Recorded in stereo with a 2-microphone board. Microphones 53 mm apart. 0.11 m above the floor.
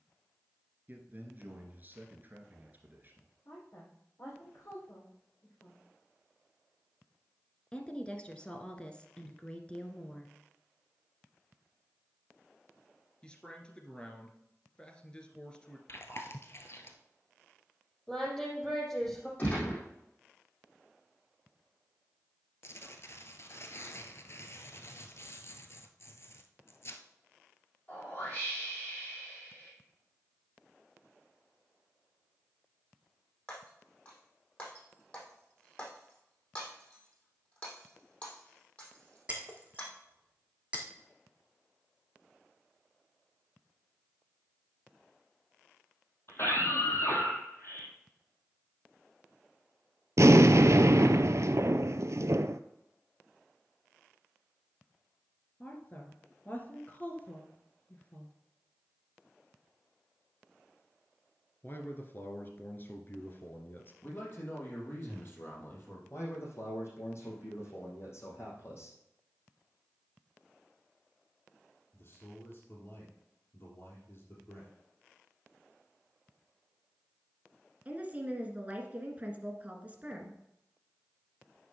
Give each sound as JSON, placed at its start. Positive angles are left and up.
{"t": 0.9, "sound": "a man speaking", "side_deg": -35, "distance_m": 1.7}
{"t": 3.5, "sound": "a woman speaking", "side_deg": 65, "distance_m": 6.0}
{"t": 7.7, "sound": "a woman speaking", "side_deg": 20, "distance_m": 1.3}
{"t": 13.2, "sound": "a man speaking", "side_deg": 15, "distance_m": 1.7}
{"t": 15.9, "sound": "chewing", "side_deg": 50, "distance_m": 1.2}
{"t": 18.1, "sound": "singing", "side_deg": 10, "distance_m": 4.5}
{"t": 19.4, "sound": "a gunshot", "side_deg": 35, "distance_m": 4.5}
{"t": 22.6, "sound": "tearing paper", "side_deg": 55, "distance_m": 1.0}
{"t": 27.9, "sound": "a whoosh", "side_deg": 35, "distance_m": 4.5}
{"t": 33.5, "sound": "breaking glass", "side_deg": 25, "distance_m": 3.5}
{"t": 39.3, "sound": "breaking glass", "side_deg": -25, "distance_m": 2.0}
{"t": 46.3, "sound": "a scream", "side_deg": 50, "distance_m": 3.0}
{"t": 50.2, "sound": "an explosion", "side_deg": -65, "distance_m": 0.5}
{"t": 55.6, "sound": "a woman speaking", "side_deg": 30, "distance_m": 2.0}
{"t": 61.6, "sound": "a man speaking", "side_deg": 40, "distance_m": 1.8}
{"t": 64.0, "sound": "a man speaking", "side_deg": 40, "distance_m": 3.5}
{"t": 66.1, "sound": "a man speaking", "side_deg": 55, "distance_m": 4.5}
{"t": 71.9, "sound": "a man speaking", "side_deg": 45, "distance_m": 3.5}
{"t": 77.8, "sound": "a woman speaking", "side_deg": -25, "distance_m": 1.8}